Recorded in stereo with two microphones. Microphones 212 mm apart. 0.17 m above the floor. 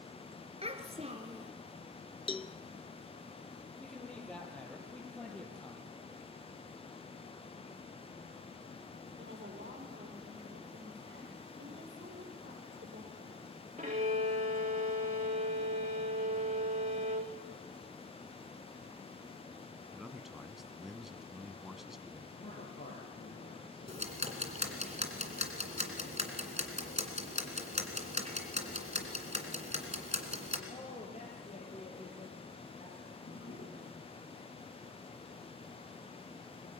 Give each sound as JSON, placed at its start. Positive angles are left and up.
{"t": 0.6, "sound": "a child speaking", "side_deg": -30, "distance_m": 2.0}
{"t": 2.3, "sound": "a cowbell", "side_deg": 25, "distance_m": 0.8}
{"t": 3.8, "sound": "a man speaking", "side_deg": 5, "distance_m": 4.5}
{"t": 9.2, "sound": "a woman speaking", "side_deg": -70, "distance_m": 5.0}
{"t": 13.8, "sound": "a violin", "side_deg": -35, "distance_m": 2.5}
{"t": 19.9, "sound": "a man speaking", "side_deg": 0, "distance_m": 1.2}
{"t": 22.4, "sound": "a man speaking", "side_deg": 70, "distance_m": 5.5}
{"t": 23.9, "sound": "ticking", "side_deg": -35, "distance_m": 2.0}
{"t": 30.7, "sound": "a woman speaking", "side_deg": 35, "distance_m": 3.0}
{"t": 33.3, "sound": "a drawer", "side_deg": 75, "distance_m": 8.5}